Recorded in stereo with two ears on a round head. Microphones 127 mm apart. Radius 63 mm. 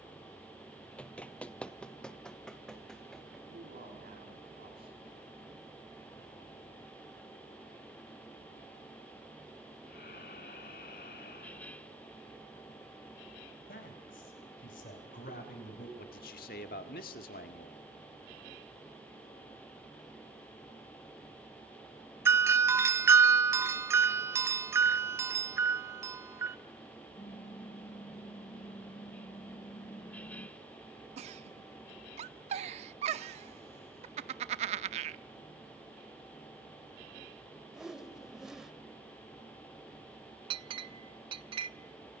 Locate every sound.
1.0 s running footsteps: 5° left (ahead or behind), 0.9 m
3.5 s a man speaking: 75° right (ahead or behind), 8.5 m
9.9 s breathing: 70° left (ahead or behind), 1.4 m
13.7 s a man speaking: 70° left (ahead or behind), 4.5 m
16.0 s a man speaking: 70° left (ahead or behind), 2.0 m
22.2 s a doorbell: 20° right (ahead or behind), 0.8 m
27.2 s typing on a keyboard: 40° left (ahead or behind), 0.9 m
31.2 s a giggle: 45° right (ahead or behind), 0.5 m
37.7 s a whoosh: 5° right (ahead or behind), 1.2 m
40.5 s a clink: 35° right (ahead or behind), 0.6 m